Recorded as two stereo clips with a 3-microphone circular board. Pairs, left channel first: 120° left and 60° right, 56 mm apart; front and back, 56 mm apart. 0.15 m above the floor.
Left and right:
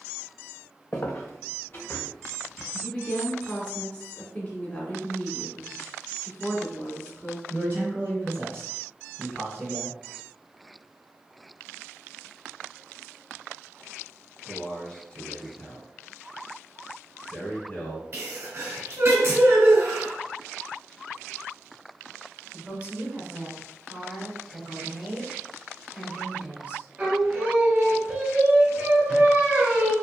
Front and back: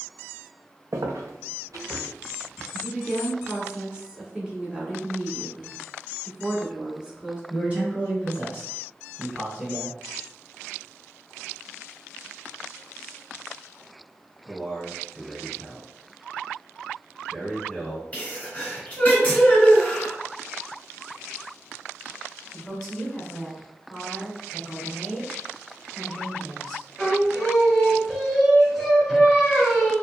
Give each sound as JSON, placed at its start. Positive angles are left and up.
{"t": 0.9, "sound": "footsteps", "azimuth_deg": 170, "distance_m": 0.6}
{"t": 2.7, "sound": "a woman speaking", "azimuth_deg": 125, "distance_m": 1.1}
{"t": 7.5, "sound": "a man speaking", "azimuth_deg": 140, "distance_m": 1.9}
{"t": 14.5, "sound": "a man speaking", "azimuth_deg": 90, "distance_m": 1.5}
{"t": 18.1, "sound": "a sneeze", "azimuth_deg": -55, "distance_m": 1.3}
{"t": 22.5, "sound": "a woman speaking", "azimuth_deg": -65, "distance_m": 1.3}
{"t": 27.0, "sound": "singing", "azimuth_deg": -105, "distance_m": 1.3}